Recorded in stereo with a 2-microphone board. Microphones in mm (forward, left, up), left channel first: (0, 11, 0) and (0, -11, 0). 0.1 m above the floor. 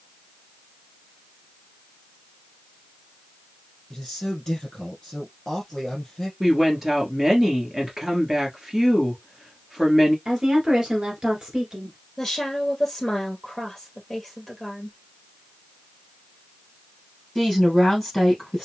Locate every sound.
3.9 s a man speaking: 30° left (ahead or behind), 2.5 m
6.4 s a woman speaking: 15° right (ahead or behind), 1.6 m
10.2 s a woman speaking: 30° right (ahead or behind), 1.5 m
12.2 s a woman speaking: 15° left (ahead or behind), 2 m
17.4 s a woman speaking: 30° left (ahead or behind), 2.5 m